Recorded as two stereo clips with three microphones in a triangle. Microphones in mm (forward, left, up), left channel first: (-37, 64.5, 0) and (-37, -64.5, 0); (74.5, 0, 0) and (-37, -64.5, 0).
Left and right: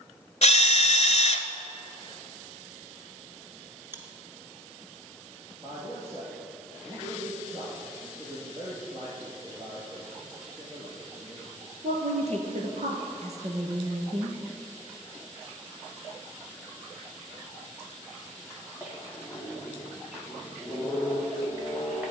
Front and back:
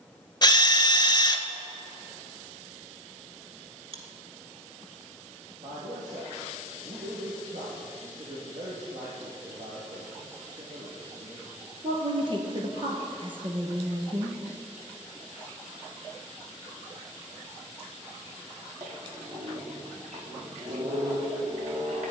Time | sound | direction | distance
0.4 | a drill | 80° left | 0.8 m
3.9 | chewing | 155° right | 1.6 m
5.6 | a man speaking | 165° right | 3.5 m
11.8 | a woman speaking | 105° right | 2.5 m
18.8 | a squeak | 175° right | 4 m